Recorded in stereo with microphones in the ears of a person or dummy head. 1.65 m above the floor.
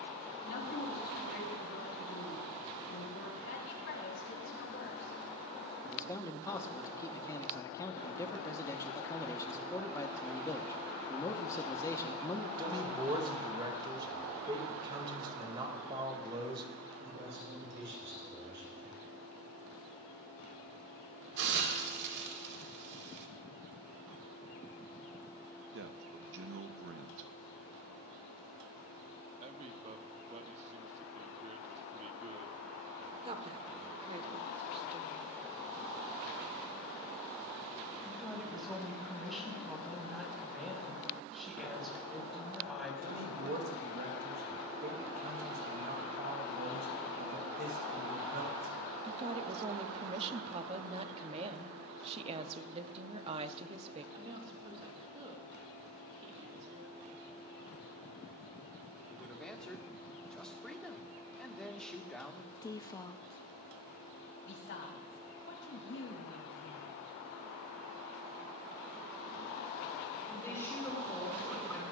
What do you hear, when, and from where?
0.4 s a woman speaking: 50° left (ahead or behind), 7 m
3.4 s a woman speaking: 70° left (ahead or behind), 5 m
5.8 s a man speaking: 15° left (ahead or behind), 1.2 m
12.6 s a man speaking: 25° right (ahead or behind), 2.5 m
17.0 s a man speaking: 60° right (ahead or behind), 8.5 m
21.4 s a hiss: 60° right (ahead or behind), 2.5 m
25.7 s a man speaking: 55° right (ahead or behind), 0.8 m
29.4 s a man speaking: 35° right (ahead or behind), 1.2 m
33.2 s a woman speaking: 30° right (ahead or behind), 1.5 m
38.0 s a woman speaking: centre (ahead or behind), 5.5 m
43.0 s a man speaking: 50° right (ahead or behind), 3 m
49.0 s a woman speaking: 30° right (ahead or behind), 0.9 m
54.1 s a woman speaking: 30° right (ahead or behind), 2.5 m
59.1 s a man speaking: 5° left (ahead or behind), 1.8 m
62.6 s a woman speaking: 25° left (ahead or behind), 0.7 m
64.5 s a woman speaking: 70° left (ahead or behind), 4 m
70.3 s a woman speaking: 15° left (ahead or behind), 8 m